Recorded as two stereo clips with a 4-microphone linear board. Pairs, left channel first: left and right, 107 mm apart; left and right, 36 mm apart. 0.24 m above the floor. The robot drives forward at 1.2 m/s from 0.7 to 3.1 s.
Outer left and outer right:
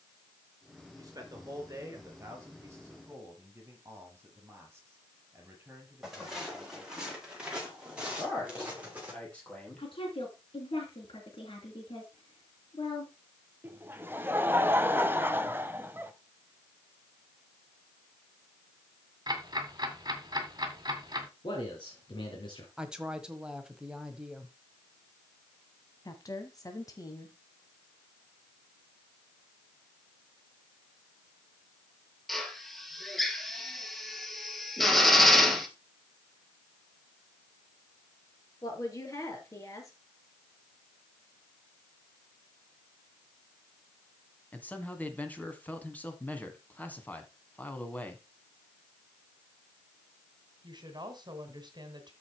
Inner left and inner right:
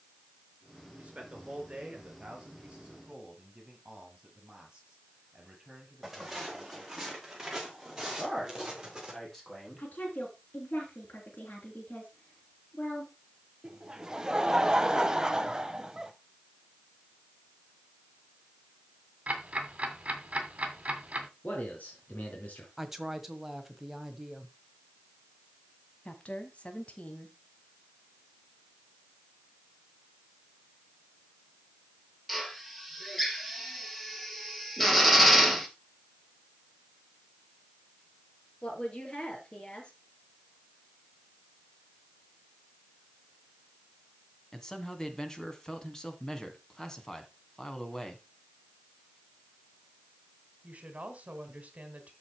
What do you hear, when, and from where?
1.0 s a man speaking: 35° right (ahead or behind), 3.5 m; by 7.0 s 20° right (ahead or behind), 5.5 m
6.0 s footsteps: 5° right (ahead or behind), 7.5 m; by 9.1 s 15° right (ahead or behind), 6 m
8.1 s a man speaking: 10° left (ahead or behind), 5.5 m
9.8 s a woman speaking: 60° left (ahead or behind), 3 m
13.6 s laughter: 20° right (ahead or behind), 1.1 m
19.3 s ticking: 40° right (ahead or behind), 2 m
21.4 s a man speaking: 50° left (ahead or behind), 2.5 m
22.8 s a woman speaking: 5° right (ahead or behind), 1.5 m
26.1 s a woman speaking: 35° left (ahead or behind), 1.5 m
32.3 s a drill: centre (ahead or behind), 1.8 m
38.6 s a woman speaking: 30° left (ahead or behind), 3.5 m
44.5 s a man speaking: 15° left (ahead or behind), 1.9 m
50.6 s a woman speaking: 45° right (ahead or behind), 2.0 m